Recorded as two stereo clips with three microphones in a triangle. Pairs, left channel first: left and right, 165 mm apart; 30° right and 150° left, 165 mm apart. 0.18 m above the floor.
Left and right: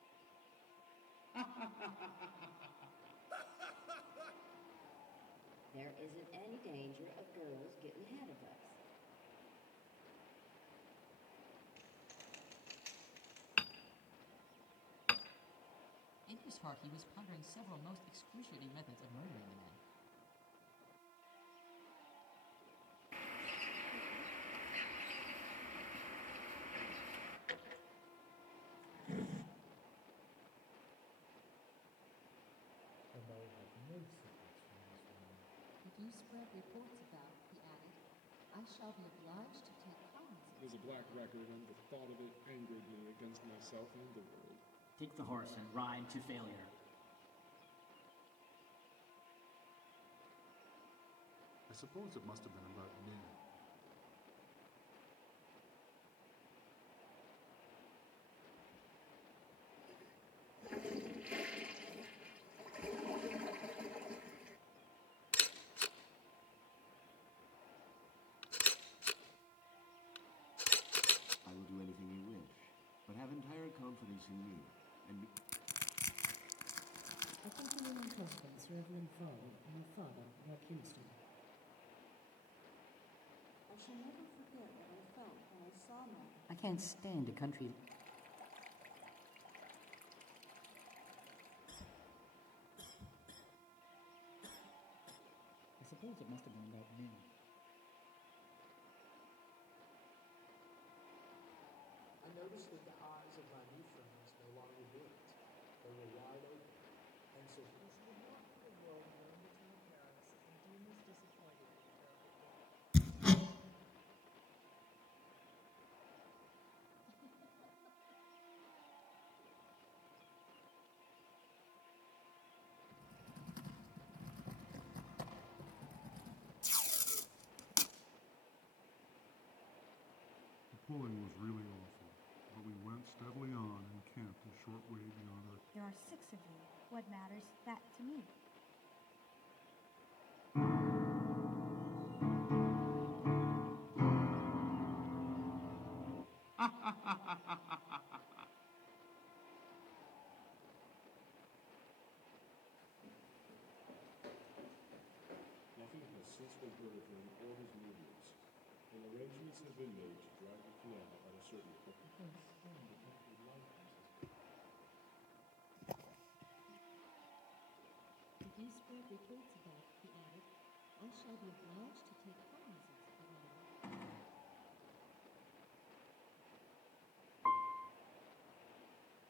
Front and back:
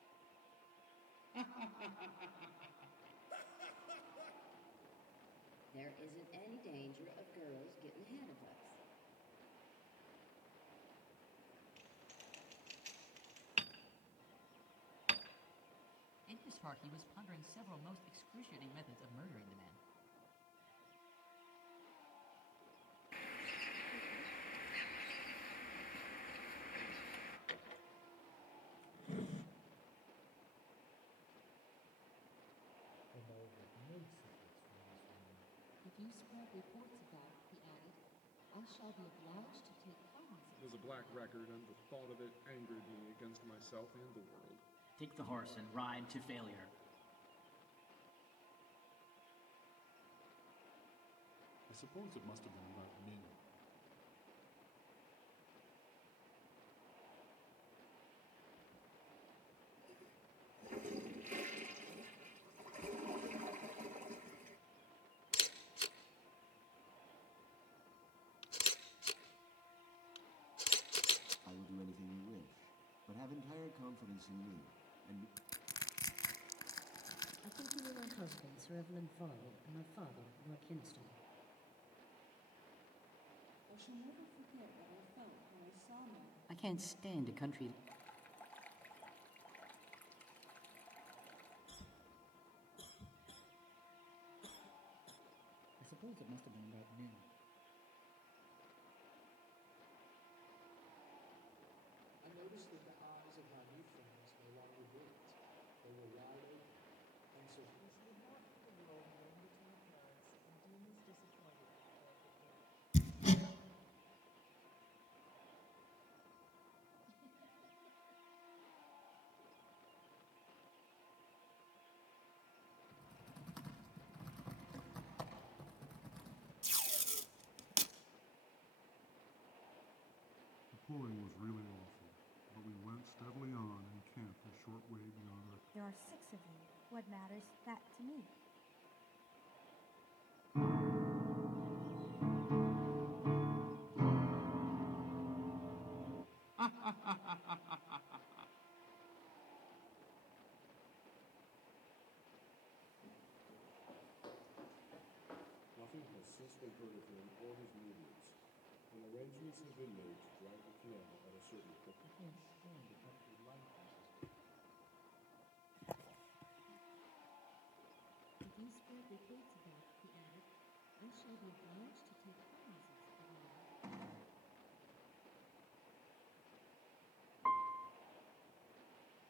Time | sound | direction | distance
1.3 | laughter | 175° left | 4 m
3.3 | laughter | 30° right | 3 m
5.7 | a woman speaking | 50° right | 4 m
11.8 | typing on a keyboard | 165° right | 4 m
13.6 | hammering | 165° left | 0.6 m
16.3 | a man speaking | 80° left | 1.5 m
23.1 | a bird | 50° right | 1.8 m
27.5 | a drawer | 70° right | 1.5 m
33.1 | a man speaking | 30° right | 2.5 m
35.8 | a woman speaking | 85° right | 8 m
40.6 | a man speaking | 110° right | 2.5 m
45.0 | a man speaking | 110° right | 1.7 m
51.7 | a man speaking | 35° right | 1.4 m
58.6 | a toilet flushing | 170° right | 1.2 m
65.3 | a camera shutter | 10° left | 0.8 m
71.5 | a man speaking | 155° left | 1.1 m
75.4 | crushing | 20° left | 1.2 m
77.4 | a woman speaking | 125° right | 3 m
83.7 | a woman speaking | 165° left | 4.5 m
86.5 | a man speaking | 60° left | 1.0 m
87.8 | dripping | 110° right | 2.5 m
91.7 | a cough | 75° right | 2.5 m
95.8 | a man speaking | 125° left | 3 m
102.2 | a man speaking | 165° left | 6 m
107.8 | a woman speaking | 90° right | 8.5 m
112.9 | hammering | 5° left | 1.4 m
117.0 | a giggle | 170° right | 7.5 m
122.9 | typing on a keyboard | 120° right | 6 m
126.6 | tape being pulled | 145° left | 0.6 m
130.7 | a man speaking | 30° left | 1.4 m
135.7 | a woman speaking | 165° right | 1.1 m
140.6 | a piano | 135° left | 0.7 m
146.6 | laughter | 175° right | 1.7 m
152.8 | footsteps | 70° right | 4.5 m
155.8 | a man speaking | 105° right | 4.5 m
162.0 | a man speaking | 130° right | 4.5 m
164.2 | a thud | 105° right | 1.5 m
168.4 | a woman speaking | 30° right | 6 m
173.8 | a gunshot | 140° left | 0.9 m
177.4 | a piano | 145° right | 1.3 m